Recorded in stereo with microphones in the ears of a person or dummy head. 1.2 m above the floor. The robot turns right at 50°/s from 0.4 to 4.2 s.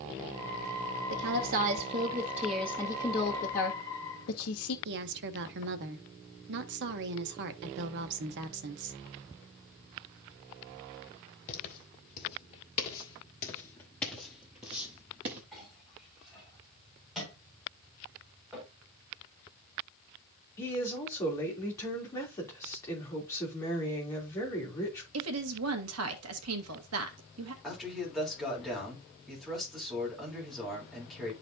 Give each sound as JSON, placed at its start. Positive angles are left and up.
{"t": 1.1, "sound": "a woman speaking", "azimuth_deg": -75, "distance_m": 1.2}
{"t": 4.8, "sound": "a woman speaking", "side_deg": -60, "distance_m": 0.9}
{"t": 11.5, "sound": "footsteps", "side_deg": 50, "distance_m": 2.0}
{"t": 15.5, "sound": "a clink", "side_deg": 0, "distance_m": 5.5}
{"t": 20.6, "sound": "a woman speaking", "side_deg": 20, "distance_m": 3.0}
{"t": 25.1, "sound": "a woman speaking", "side_deg": -85, "distance_m": 1.4}
{"t": 27.6, "sound": "a man speaking", "side_deg": 0, "distance_m": 3.5}